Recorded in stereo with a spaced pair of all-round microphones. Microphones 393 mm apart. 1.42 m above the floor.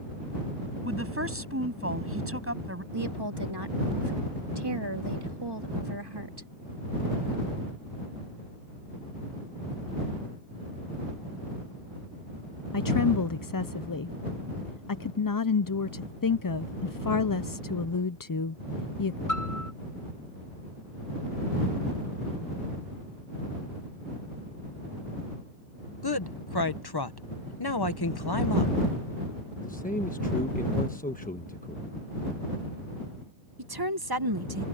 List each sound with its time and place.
0.8 s a woman speaking: 35° right (ahead or behind)
2.9 s a woman speaking: 80° right
12.7 s a woman speaking: 55° left (ahead or behind)
19.3 s a piano: 50° left (ahead or behind)
26.0 s a woman speaking: 70° left (ahead or behind)
29.6 s a man speaking: 20° left (ahead or behind)
33.6 s a woman speaking: 65° right (ahead or behind)